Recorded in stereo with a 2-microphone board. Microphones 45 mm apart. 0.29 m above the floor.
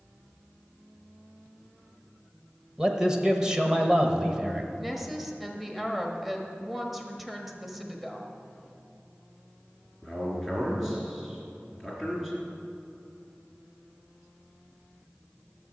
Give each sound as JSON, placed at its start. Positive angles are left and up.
{"t": 2.8, "sound": "a man speaking", "side_deg": -15, "distance_m": 1.1}
{"t": 4.8, "sound": "a woman speaking", "side_deg": -5, "distance_m": 1.2}
{"t": 10.0, "sound": "a man speaking", "side_deg": -5, "distance_m": 3.5}